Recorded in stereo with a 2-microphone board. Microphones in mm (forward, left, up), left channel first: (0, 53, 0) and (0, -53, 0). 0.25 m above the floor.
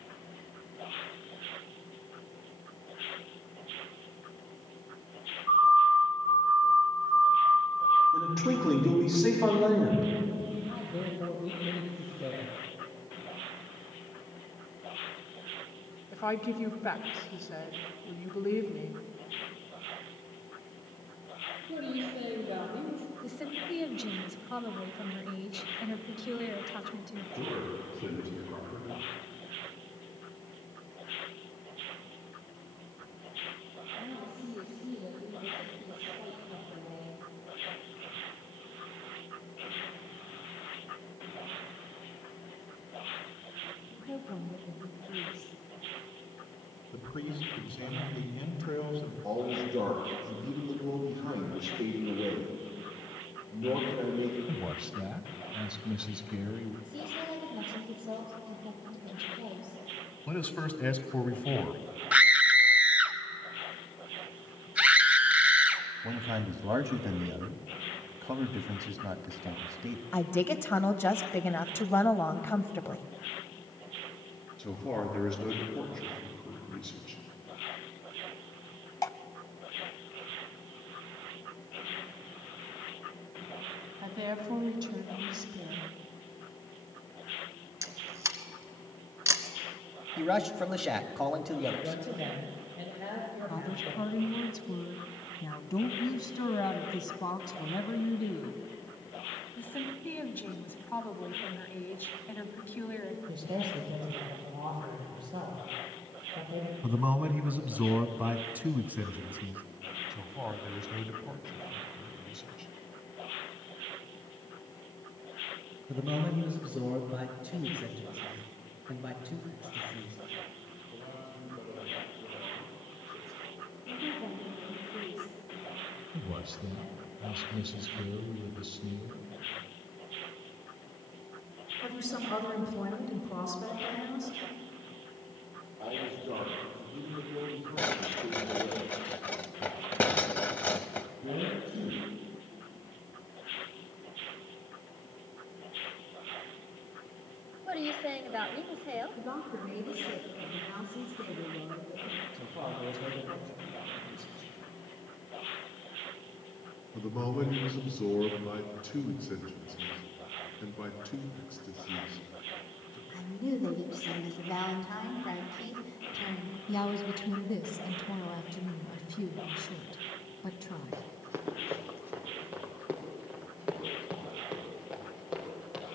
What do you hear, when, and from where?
5.5 s a siren: 35° right (ahead or behind), 9 m; by 8.0 s 15° right (ahead or behind), 9 m
8.1 s a man speaking: centre (ahead or behind), 8 m
10.5 s a man speaking: 10° right (ahead or behind), 6 m
16.1 s a woman speaking: 30° left (ahead or behind), 1.5 m
21.7 s a woman speaking: 70° right (ahead or behind), 6 m
23.2 s a woman speaking: centre (ahead or behind), 1.4 m
27.3 s a man speaking: 25° right (ahead or behind), 7.5 m
34.0 s a woman speaking: 20° right (ahead or behind), 5.5 m
43.9 s a woman speaking: 10° left (ahead or behind), 3 m
46.9 s a man speaking: 55° left (ahead or behind), 2.0 m
49.2 s a man speaking: 40° right (ahead or behind), 6 m
54.5 s a man speaking: 10° right (ahead or behind), 1.0 m
56.9 s a woman speaking: 55° right (ahead or behind), 6 m
60.3 s a man speaking: 15° left (ahead or behind), 1.4 m
62.1 s a scream: 15° right (ahead or behind), 1.0 m
66.0 s a man speaking: 35° right (ahead or behind), 1.1 m
70.1 s a woman speaking: 20° left (ahead or behind), 0.9 m
74.6 s a man speaking: 5° left (ahead or behind), 4.5 m
79.0 s dripping: 35° left (ahead or behind), 0.6 m
84.0 s a woman speaking: 45° right (ahead or behind), 1.6 m
87.8 s a camera shutter: 30° right (ahead or behind), 1.1 m
90.2 s a man speaking: 5° right (ahead or behind), 1.2 m
91.8 s a woman speaking: 25° right (ahead or behind), 6 m
93.5 s a woman speaking: 40° left (ahead or behind), 1.8 m
99.6 s a woman speaking: 20° left (ahead or behind), 1.3 m
103.3 s a man speaking: 45° right (ahead or behind), 6.5 m
106.8 s a man speaking: 15° right (ahead or behind), 1.5 m
110.1 s a man speaking: 5° right (ahead or behind), 1.5 m
115.9 s a man speaking: 15° right (ahead or behind), 4 m
120.9 s a man speaking: 30° right (ahead or behind), 8.5 m
123.9 s a woman speaking: 35° right (ahead or behind), 6.5 m
126.1 s a man speaking: 60° right (ahead or behind), 2.5 m
131.8 s a woman speaking: 25° left (ahead or behind), 4 m
135.8 s a man speaking: 70° right (ahead or behind), 7 m
137.8 s a drawer: 15° left (ahead or behind), 0.8 m
141.2 s a man speaking: 70° right (ahead or behind), 5 m
147.7 s a woman speaking: 15° right (ahead or behind), 1.0 m
149.2 s a woman speaking: 20° right (ahead or behind), 2.5 m
152.3 s a man speaking: 40° right (ahead or behind), 6.5 m
156.9 s a man speaking: 15° left (ahead or behind), 3.5 m
163.1 s a woman speaking: 35° left (ahead or behind), 2.5 m
166.7 s a woman speaking: 45° left (ahead or behind), 1.8 m
170.9 s running footsteps: 30° right (ahead or behind), 2.5 m; by 175.8 s 10° right (ahead or behind), 6.5 m